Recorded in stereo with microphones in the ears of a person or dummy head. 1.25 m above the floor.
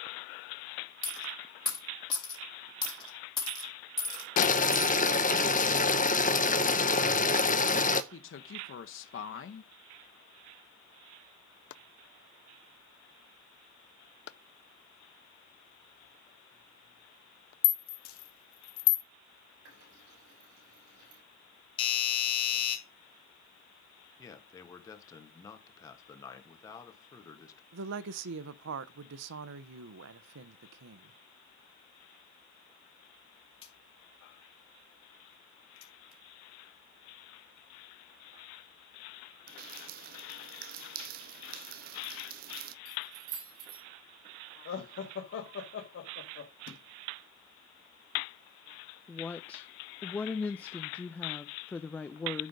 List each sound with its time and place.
1.0 s a dropped coin: 30° left (ahead or behind), 2.5 m
4.4 s boiling: 35° left (ahead or behind), 0.5 m
8.1 s a woman speaking: 60° left (ahead or behind), 0.8 m
11.7 s chopping: 55° left (ahead or behind), 0.5 m
17.6 s a rattle: 45° left (ahead or behind), 0.5 m
19.6 s a running tap: 70° right (ahead or behind), 5 m
21.8 s a doorbell: 35° left (ahead or behind), 2 m
24.2 s a man speaking: 20° left (ahead or behind), 1.8 m
27.7 s a woman speaking: 70° right (ahead or behind), 0.5 m
33.6 s a crack: 35° left (ahead or behind), 3 m
39.5 s dripping: 50° right (ahead or behind), 0.7 m
42.9 s keys jangling: 85° right, 4 m
44.6 s laughter: 75° left (ahead or behind), 1.6 m
46.7 s a thud: 75° left (ahead or behind), 1.6 m
49.1 s a woman speaking: 10° left (ahead or behind), 0.5 m